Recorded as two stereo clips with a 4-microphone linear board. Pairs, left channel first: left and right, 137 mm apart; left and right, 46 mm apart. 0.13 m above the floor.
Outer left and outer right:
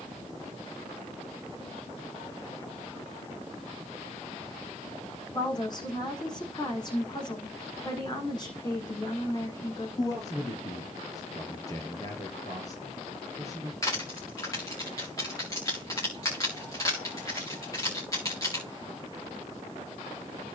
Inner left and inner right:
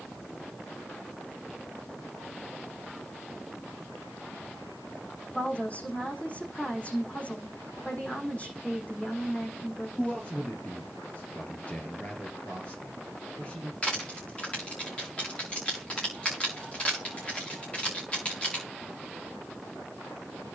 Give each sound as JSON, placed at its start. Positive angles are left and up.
{"t": 5.3, "sound": "a woman speaking", "side_deg": 30, "distance_m": 7.0}
{"t": 10.0, "sound": "a man speaking", "side_deg": 25, "distance_m": 3.0}
{"t": 13.8, "sound": "crushing", "side_deg": 25, "distance_m": 7.0}